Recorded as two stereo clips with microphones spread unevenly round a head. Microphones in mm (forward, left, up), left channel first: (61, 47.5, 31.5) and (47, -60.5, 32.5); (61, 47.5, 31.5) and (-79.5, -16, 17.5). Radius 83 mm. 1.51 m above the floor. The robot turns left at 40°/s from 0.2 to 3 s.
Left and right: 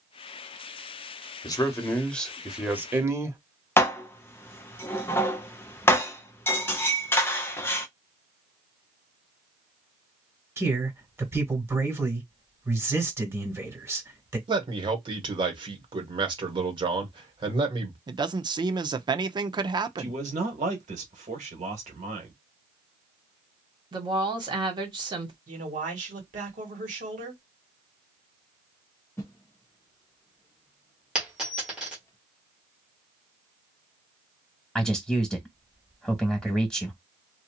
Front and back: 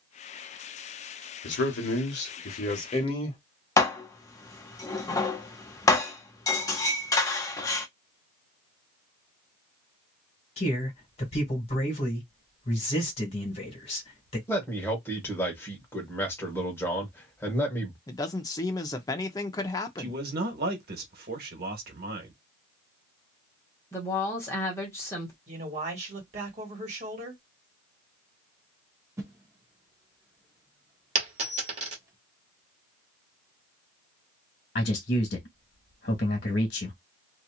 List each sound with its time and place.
1.4 s a man speaking: 30° left, 1.3 m; by 3.4 s 30° right, 1.3 m
3.8 s dishes clattering: 45° left, 0.6 m
10.6 s a man speaking: 30° right, 1.8 m
14.5 s a man speaking: 50° right, 1.4 m
18.1 s a man speaking: 45° right, 0.7 m
20.0 s a man speaking: 125° right, 1.3 m
23.9 s a woman speaking: 50° right, 1.5 m
25.5 s a man speaking: 105° right, 1.7 m
29.2 s a whoosh: 140° left, 0.7 m
31.1 s a dropped coin: 175° right, 1.3 m
34.8 s a man speaking: 5° right, 1.4 m